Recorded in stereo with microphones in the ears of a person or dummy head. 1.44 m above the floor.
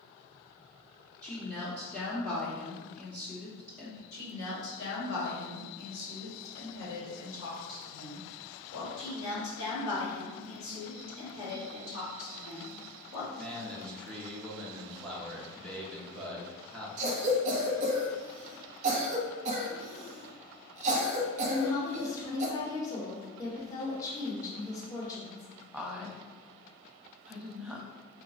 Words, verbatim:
She knelt down by him and soothed and she knelt down by him and soothed and petted and talked to him. While she knelt down by him and soothed and petted and talked to him. While man and tree, woman and flower, babe and bud, how When Hobbit was twenty-five years old, there befell a change in his fortunes. I, I do not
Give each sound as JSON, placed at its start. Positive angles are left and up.
{"t": 1.2, "sound": "a woman speaking", "side_deg": 5, "distance_m": 0.9}
{"t": 4.1, "sound": "a woman speaking", "side_deg": 75, "distance_m": 1.9}
{"t": 9.0, "sound": "a woman speaking", "side_deg": 80, "distance_m": 1.7}
{"t": 13.4, "sound": "a man speaking", "side_deg": 5, "distance_m": 0.7}
{"t": 17.0, "sound": "a cough", "side_deg": -35, "distance_m": 0.8}
{"t": 21.5, "sound": "a woman speaking", "side_deg": 15, "distance_m": 1.0}
{"t": 25.7, "sound": "a woman speaking", "side_deg": -5, "distance_m": 0.6}